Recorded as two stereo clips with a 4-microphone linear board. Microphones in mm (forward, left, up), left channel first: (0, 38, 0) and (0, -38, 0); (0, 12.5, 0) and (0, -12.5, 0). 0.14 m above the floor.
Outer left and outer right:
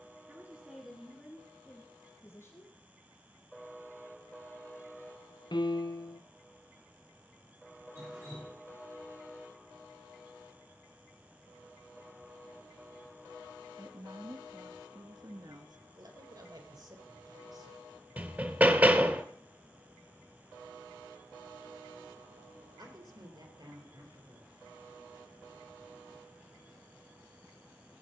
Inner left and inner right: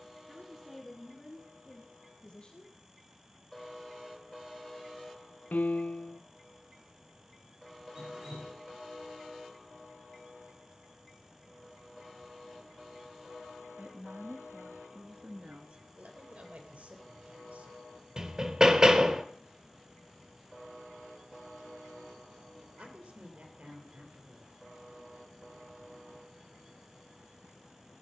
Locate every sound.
0.3 s a woman speaking: 20° right (ahead or behind), 2.5 m; by 2.8 s 40° left (ahead or behind), 3 m
5.5 s a piano: 65° left (ahead or behind), 0.8 m
8.0 s dripping: 35° right (ahead or behind), 4.5 m
13.8 s a woman speaking: 55° right (ahead or behind), 1.7 m
16.0 s a man speaking: 60° right (ahead or behind), 3 m
18.2 s hammering: 25° right (ahead or behind), 1.0 m
22.8 s a woman speaking: 60° right (ahead or behind), 3.5 m